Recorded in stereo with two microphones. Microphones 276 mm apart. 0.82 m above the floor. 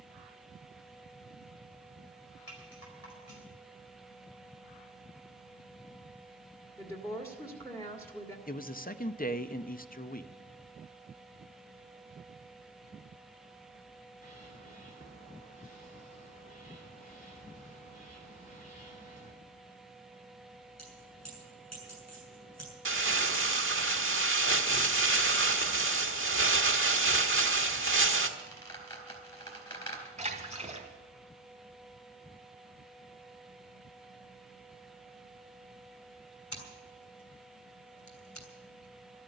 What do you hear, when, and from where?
2.5 s a rattle: 60° left (ahead or behind), 4 m
6.8 s a woman speaking: 10° left (ahead or behind), 1.7 m
8.5 s a man speaking: 30° left (ahead or behind), 0.6 m
14.2 s a bird: 30° left (ahead or behind), 3 m
20.8 s keys jangling: 65° left (ahead or behind), 7 m
22.9 s crumpling: 45° right (ahead or behind), 1.3 m
28.4 s a squeak: 15° left (ahead or behind), 3.5 m
30.2 s a splash: 25° right (ahead or behind), 2.5 m
36.5 s scissors: 85° left, 3 m